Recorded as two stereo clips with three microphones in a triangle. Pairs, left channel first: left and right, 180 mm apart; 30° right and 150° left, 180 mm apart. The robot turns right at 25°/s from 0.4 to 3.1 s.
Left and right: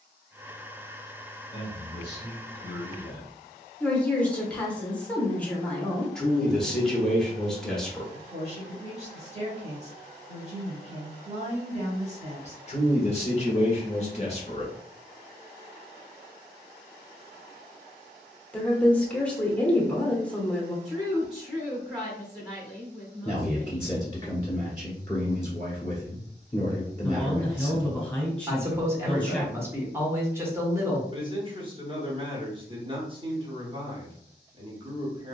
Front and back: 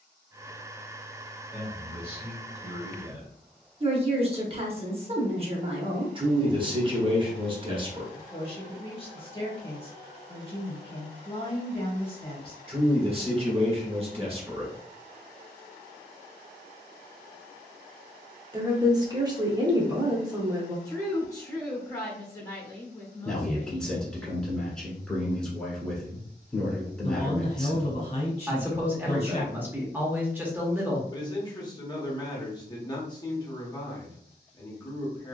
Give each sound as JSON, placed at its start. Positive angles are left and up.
{"t": 1.5, "sound": "a man speaking", "azimuth_deg": 75, "distance_m": 1.1}
{"t": 3.8, "sound": "a woman speaking", "azimuth_deg": 165, "distance_m": 0.8}
{"t": 6.2, "sound": "a man speaking", "azimuth_deg": 175, "distance_m": 0.9}
{"t": 8.2, "sound": "a woman speaking", "azimuth_deg": -65, "distance_m": 1.2}
{"t": 12.7, "sound": "a man speaking", "azimuth_deg": 115, "distance_m": 1.1}
{"t": 18.5, "sound": "a woman speaking", "azimuth_deg": 160, "distance_m": 0.8}
{"t": 20.9, "sound": "a woman speaking", "azimuth_deg": 0, "distance_m": 0.8}
{"t": 23.2, "sound": "a man speaking", "azimuth_deg": 45, "distance_m": 1.3}
{"t": 27.0, "sound": "a man speaking", "azimuth_deg": 10, "distance_m": 1.1}
{"t": 28.5, "sound": "a man speaking", "azimuth_deg": -145, "distance_m": 0.8}
{"t": 31.1, "sound": "a man speaking", "azimuth_deg": -70, "distance_m": 0.9}